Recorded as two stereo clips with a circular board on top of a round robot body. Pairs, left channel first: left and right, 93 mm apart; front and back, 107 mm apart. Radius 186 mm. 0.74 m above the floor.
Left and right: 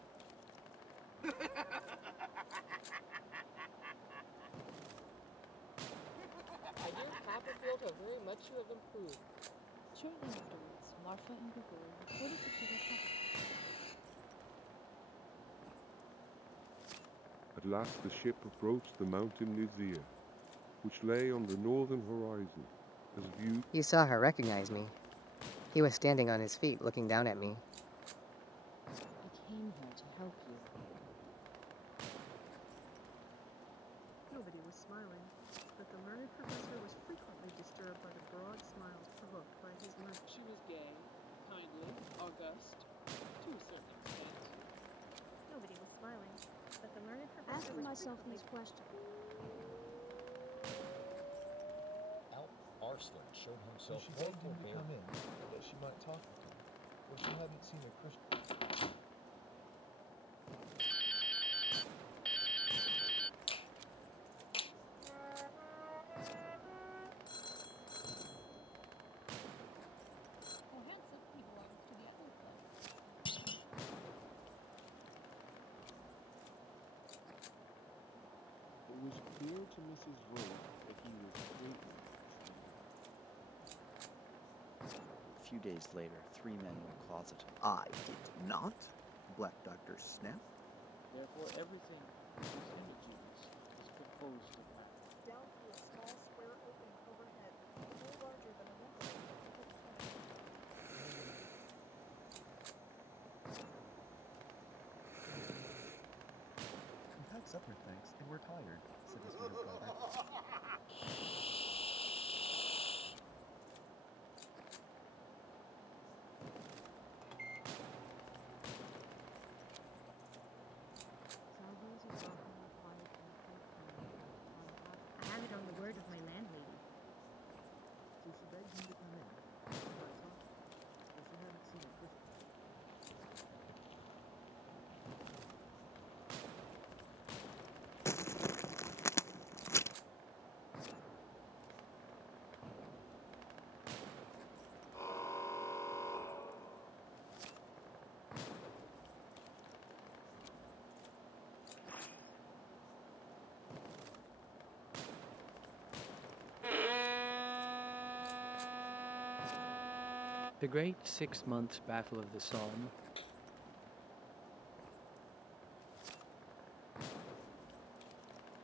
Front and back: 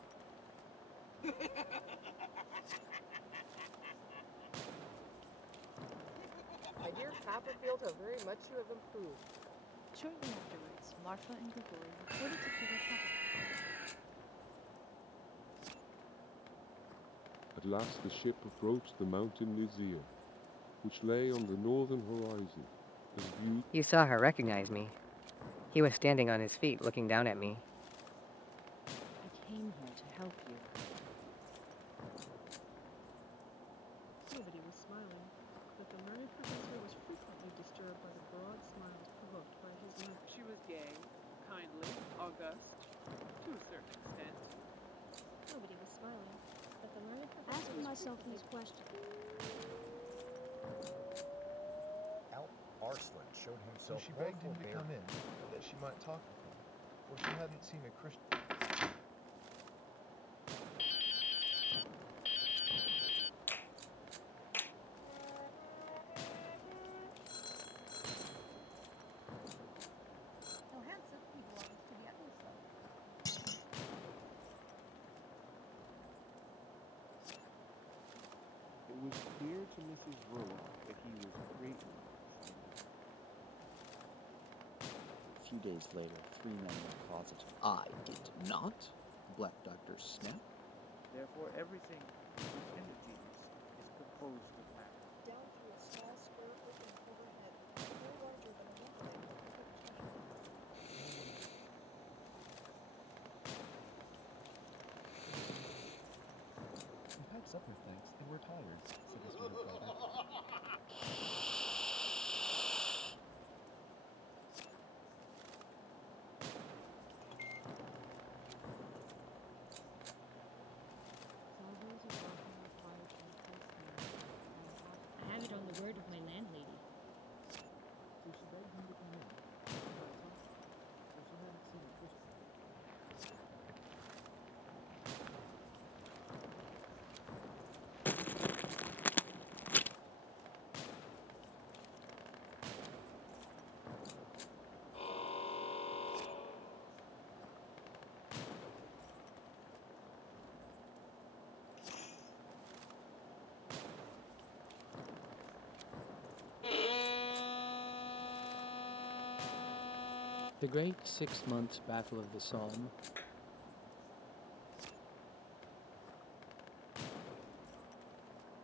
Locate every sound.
1.2 s laughter: 10° right; by 7.8 s 15° right
6.8 s a woman speaking: 115° left
9.9 s a woman speaking: 90° left
12.1 s a scream: 105° left
17.6 s a man speaking: 25° right
23.7 s a man speaking: 65° left
29.2 s a woman speaking: 75° left
34.3 s a woman speaking: 35° left
40.3 s a woman speaking: 105° left
45.5 s a woman speaking: 160° left
47.5 s a woman speaking: 45° left
48.9 s an explosion: 70° left
52.3 s a man speaking: 115° left
53.9 s a man speaking: 100° left
57.2 s a cupboard door: 100° left
60.8 s dripping: 10° left
63.5 s a finger snap: 70° left
65.0 s a flute: 10° right
67.3 s a phone ringing: 50° left
70.7 s a woman speaking: 115° left
73.2 s a clunk: 60° left
78.9 s a man speaking: 105° left
85.4 s a man speaking: 175° left
87.6 s a man speaking: 30° left
91.1 s a man speaking: 65° left
95.2 s a woman speaking: 155° left
100.7 s snoring: 25° right
107.2 s a man speaking: 35° left
109.1 s laughter: 35° right
110.9 s a hiss: 85° left
117.2 s a microwave: 10° right
121.5 s a woman speaking: 140° left
125.2 s a woman speaking: 155° left
128.2 s a man speaking: 40° left
132.2 s footsteps: 105° left; by 139.0 s 85° left
138.1 s crumpling: 60° left
144.9 s a car horn: 30° left
151.8 s a dropped coin: 20° left
156.6 s a violin: 20° right
160.6 s a man speaking: 15° right
163.2 s a clap: 70° left